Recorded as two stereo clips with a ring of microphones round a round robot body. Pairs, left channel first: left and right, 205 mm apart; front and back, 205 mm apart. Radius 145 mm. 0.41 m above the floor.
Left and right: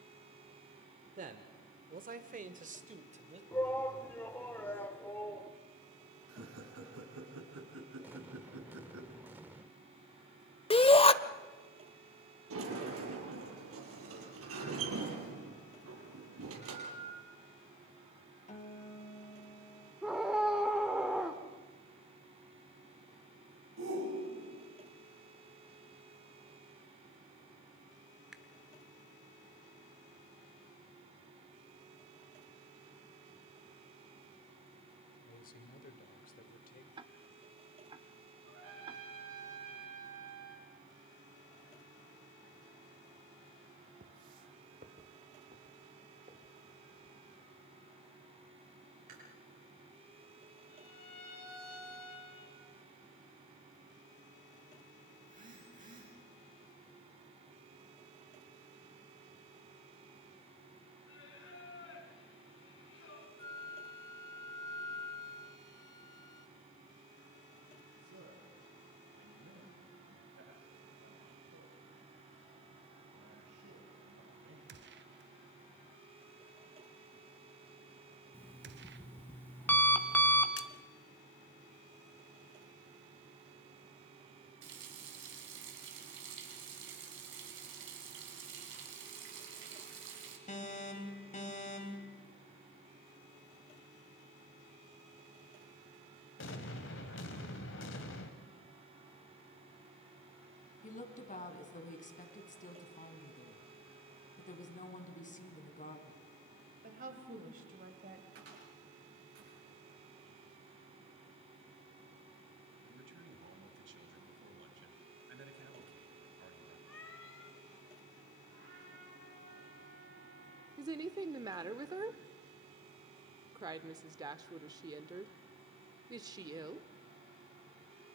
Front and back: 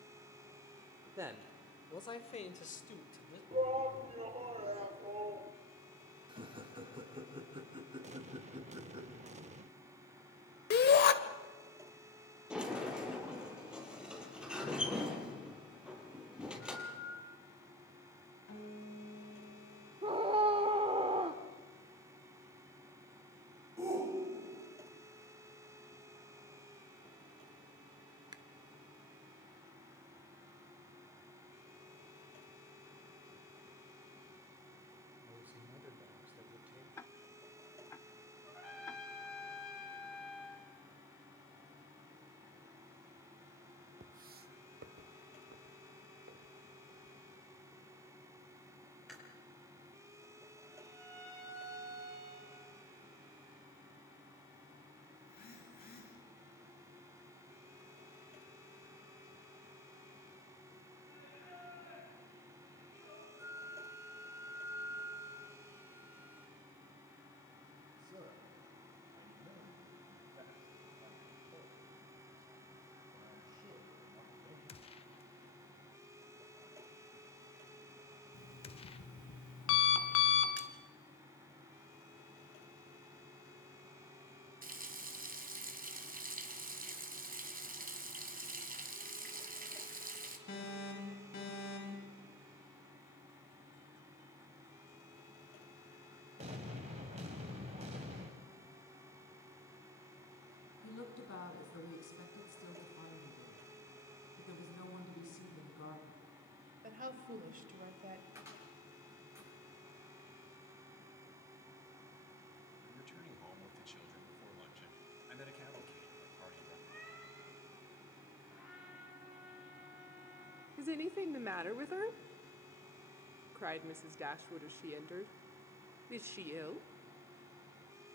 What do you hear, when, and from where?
1.2 s a man speaking: 115° right, 1.1 m; by 3.4 s 35° right, 2 m
3.5 s a shout: 160° left, 1.0 m
6.3 s laughter: 115° right, 4 m
8.0 s an explosion: 165° right, 0.7 m
10.7 s a shout: 35° left, 1.3 m
12.5 s a sliding door: 95° right, 4 m
18.5 s a guitar: 40° left, 3.5 m
20.0 s a scream: 175° right, 1.5 m
23.8 s a shout: 105° right, 2.5 m
28.3 s a finger snap: 170° right, 0.8 m
35.2 s a man speaking: 100° left, 1.6 m
37.0 s ticking: 60° right, 1.1 m
38.5 s a trumpet: 90° right, 8.5 m
44.0 s footsteps: 135° right, 0.5 m; by 47.7 s 155° right, 4 m
49.1 s chewing: 90° right, 7.5 m
50.7 s a violin: 85° left, 9.5 m
55.2 s a phone buzzing: 40° right, 6 m
61.1 s singing: 80° left, 4 m
63.4 s a flute: 115° left, 0.6 m
68.0 s a man speaking: 110° right, 9.5 m
74.7 s a gunshot: 60° right, 0.6 m
78.3 s an alarm clock: 10° left, 3 m
80.6 s a splash: 125° left, 0.6 m
84.6 s a running tap: 135° right, 2 m
90.5 s an alarm: 45° left, 4.5 m
96.4 s an explosion: 115° left, 1.9 m
100.8 s a woman speaking: 40° left, 3 m
106.8 s a woman speaking: 140° right, 2.5 m
108.3 s a cupboard door: 105° right, 8.5 m
112.8 s a man speaking: 90° right, 3 m
116.9 s a cat meowing: 130° left, 1.3 m
118.5 s a trumpet: 95° right, 6 m
120.8 s a woman speaking: 125° right, 0.8 m